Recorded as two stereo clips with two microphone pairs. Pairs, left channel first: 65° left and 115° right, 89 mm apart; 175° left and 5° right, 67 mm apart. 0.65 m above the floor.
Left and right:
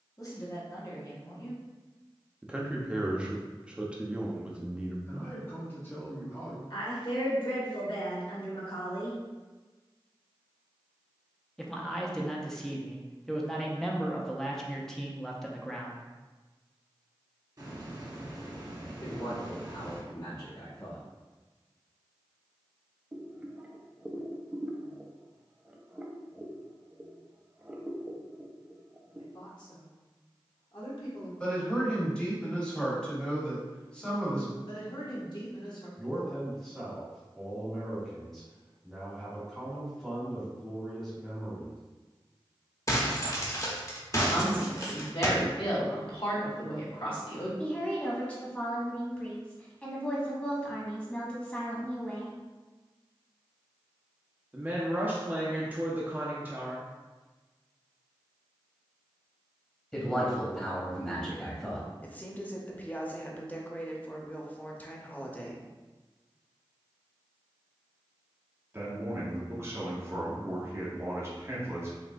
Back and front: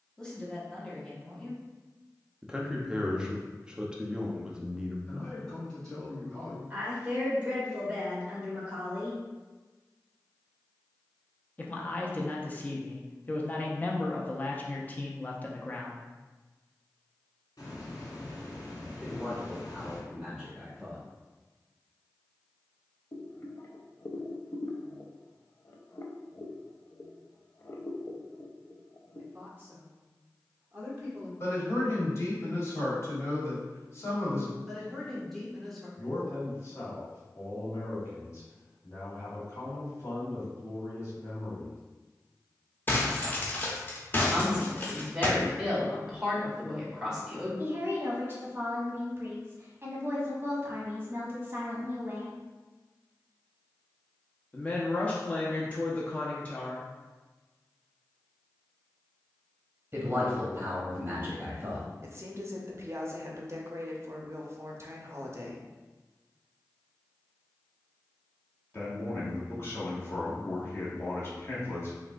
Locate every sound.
0.2 s a woman speaking: 100° left, 1.2 m
2.4 s a man speaking: 65° right, 0.5 m
5.0 s a man speaking: 105° left, 1.1 m
6.7 s a woman speaking: 60° left, 1.9 m
11.6 s a man speaking: 145° left, 0.6 m
17.6 s a hiss: 165° right, 1.7 m
19.0 s a man speaking: 80° left, 1.4 m
23.1 s boiling: 175° left, 0.5 m
29.2 s a woman speaking: 55° left, 1.6 m
31.4 s a man speaking: 140° left, 1.4 m
34.7 s a man speaking: 85° left, 1.4 m
36.0 s a man speaking: 150° left, 1.6 m
42.9 s breaking glass: 115° left, 1.0 m
44.3 s a woman speaking: 75° left, 1.8 m
47.6 s a woman speaking: straight ahead, 1.2 m
54.5 s a woman speaking: 155° right, 0.6 m
59.9 s a man speaking: 5° right, 1.1 m
62.0 s a woman speaking: 5° right, 0.6 m
68.7 s a man speaking: 165° right, 1.2 m